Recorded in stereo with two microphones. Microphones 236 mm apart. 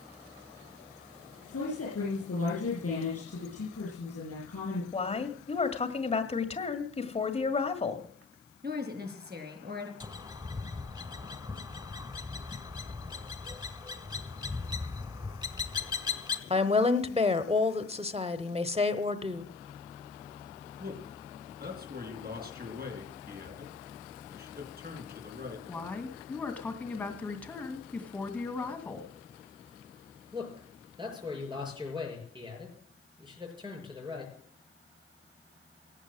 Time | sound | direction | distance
1.5 | a woman speaking | 80° left | 6.5 m
4.9 | a woman speaking | 25° left (ahead or behind) | 2.0 m
8.6 | a woman speaking | 45° right (ahead or behind) | 4.5 m
10.0 | a bird | 20° right (ahead or behind) | 1.6 m
16.5 | a woman speaking | 25° right (ahead or behind) | 0.9 m
20.8 | a man speaking | 40° right (ahead or behind) | 4.5 m
25.7 | a woman speaking | 5° left (ahead or behind) | 2 m
30.3 | a man speaking | 20° right (ahead or behind) | 6.5 m